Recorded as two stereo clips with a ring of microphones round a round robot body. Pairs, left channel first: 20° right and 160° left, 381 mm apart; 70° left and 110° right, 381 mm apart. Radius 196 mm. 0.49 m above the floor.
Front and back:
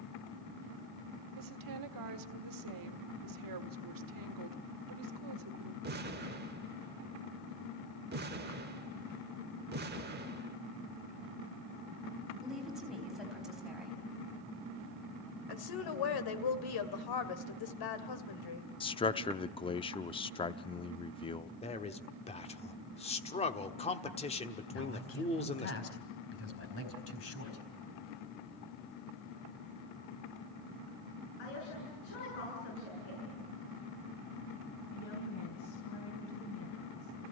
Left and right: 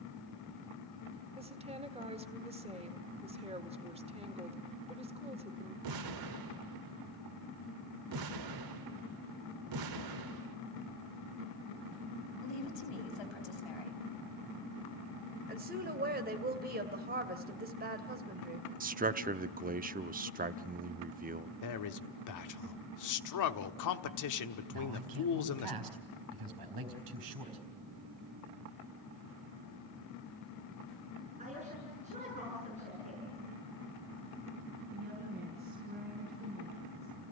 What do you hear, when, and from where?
1.4 s a woman speaking: 175° left, 1.5 m
5.8 s an explosion: 140° right, 1.2 m
12.4 s a woman speaking: 70° left, 4.5 m
15.5 s a woman speaking: 45° right, 2.0 m
18.8 s a man speaking: 80° right, 0.7 m
21.6 s a man speaking: 45° left, 1.2 m
24.7 s a man speaking: 80° right, 4 m
31.4 s a woman speaking: 40° right, 7 m
34.9 s a woman speaking: 45° right, 5 m